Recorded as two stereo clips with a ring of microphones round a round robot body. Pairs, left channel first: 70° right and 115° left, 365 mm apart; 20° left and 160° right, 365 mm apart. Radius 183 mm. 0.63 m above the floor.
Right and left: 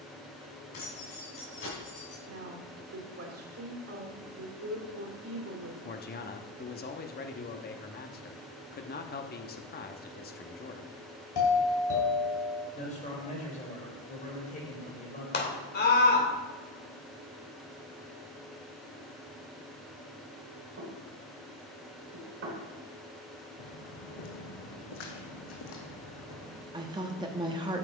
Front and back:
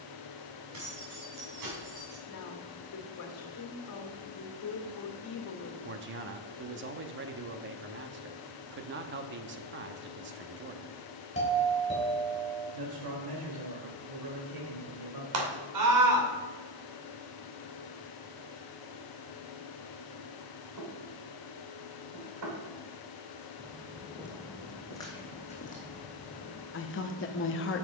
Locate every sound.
0.7 s keys jangling: 115° right, 4 m; by 2.2 s 130° right, 4.5 m
2.3 s a woman speaking: 65° left, 2 m
5.8 s a man speaking: 115° right, 0.8 m
11.3 s a doorbell: 50° right, 4.5 m
12.7 s a man speaking: 135° right, 3.5 m
15.3 s a scream: 125° right, 3 m
20.8 s knocking: 165° left, 2.5 m
23.6 s footsteps: 85° right, 2 m; by 26.6 s 35° right, 3 m
26.7 s a woman speaking: 45° left, 0.7 m